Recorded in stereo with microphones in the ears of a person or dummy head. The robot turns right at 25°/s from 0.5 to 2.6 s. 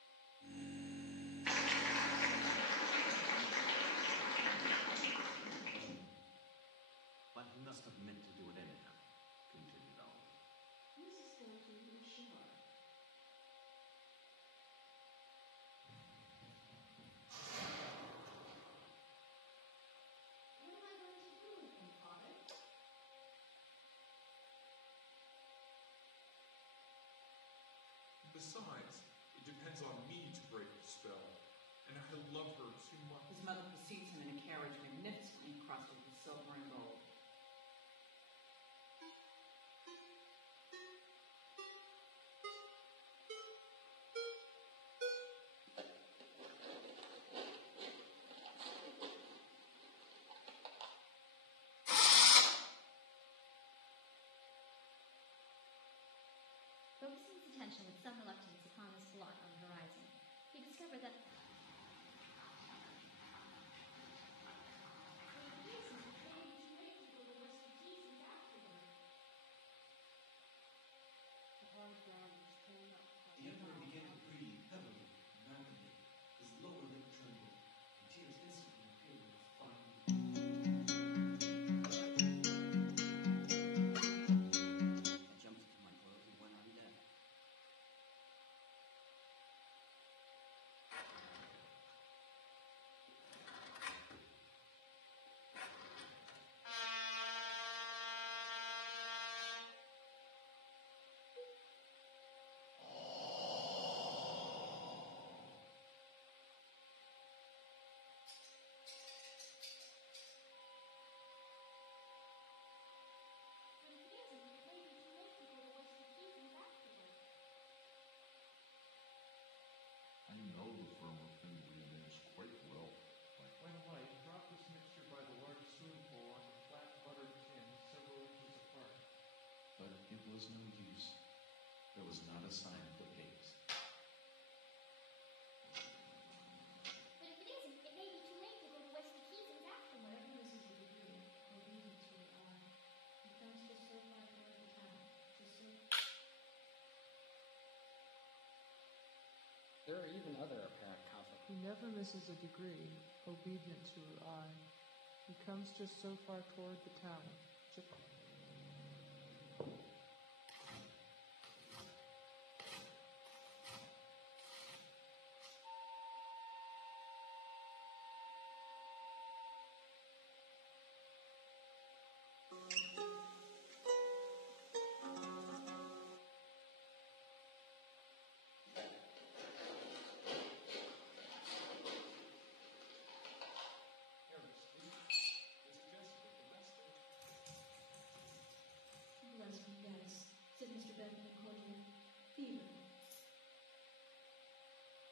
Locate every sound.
1.5 s a clap: 10° right (ahead or behind), 2.5 m; by 5.9 s 20° left (ahead or behind), 2.5 m
7.3 s a man speaking: 70° right (ahead or behind), 1.8 m
11.0 s a woman speaking: 35° left (ahead or behind), 2.5 m
15.8 s running footsteps: 5° right (ahead or behind), 3.5 m; by 17.2 s 30° right (ahead or behind), 4 m
17.3 s a whoosh: 75° right (ahead or behind), 2 m
20.6 s a woman speaking: 65° left (ahead or behind), 6.5 m
22.5 s a splash: centre (ahead or behind), 2.0 m
28.2 s a man speaking: 85° left, 1.6 m
33.3 s a woman speaking: 40° right (ahead or behind), 1.8 m
39.0 s a ringtone: 55° right (ahead or behind), 1.7 m
45.7 s dishes clattering: 35° right (ahead or behind), 1.3 m
51.9 s a drill: 60° left (ahead or behind), 1.4 m
57.0 s a woman speaking: 5° right (ahead or behind), 1.5 m
61.2 s boiling: 70° left (ahead or behind), 6.5 m
65.3 s a woman speaking: 35° left (ahead or behind), 5.5 m
71.6 s a woman speaking: 40° right (ahead or behind), 1.4 m
73.4 s a man speaking: 50° left (ahead or behind), 6 m
80.1 s a guitar: 60° left (ahead or behind), 0.6 m
85.3 s a man speaking: 65° right (ahead or behind), 1.1 m
90.9 s a drawer: 70° left (ahead or behind), 1.3 m
96.6 s a trumpet: 75° left (ahead or behind), 2.5 m
101.4 s a cowbell: 25° left (ahead or behind), 1.2 m
102.8 s breathing: 45° left (ahead or behind), 3 m
108.3 s scissors: 20° left (ahead or behind), 5.5 m
110.5 s a flute: 75° left (ahead or behind), 7.5 m
113.8 s a woman speaking: 15° right (ahead or behind), 1.6 m
120.3 s a man speaking: 30° left (ahead or behind), 1.2 m
123.6 s a man speaking: 5° right (ahead or behind), 1.8 m
129.8 s a man speaking: 35° left (ahead or behind), 2.0 m
133.7 s a clap: 45° left (ahead or behind), 3 m
135.6 s ticking: 50° right (ahead or behind), 0.9 m
137.2 s a woman speaking: centre (ahead or behind), 3 m
140.0 s a woman speaking: 45° left (ahead or behind), 2 m
145.9 s a camera shutter: 15° left (ahead or behind), 0.7 m
149.9 s a man speaking: 30° left (ahead or behind), 0.8 m
151.5 s a woman speaking: 10° right (ahead or behind), 0.7 m
157.9 s writing: 25° right (ahead or behind), 1.5 m
160.5 s tearing paper: 10° right (ahead or behind), 1.7 m
165.6 s a flute: 25° right (ahead or behind), 1.4 m
172.5 s a guitar: 60° right (ahead or behind), 0.6 m
178.7 s dishes clattering: 50° left (ahead or behind), 4 m
184.3 s a man speaking: 60° right (ahead or behind), 1.5 m
187.1 s typing on a keyboard: 35° right (ahead or behind), 2.5 m
189.2 s a woman speaking: 55° right (ahead or behind), 3.5 m
193.0 s scissors: 75° left (ahead or behind), 5 m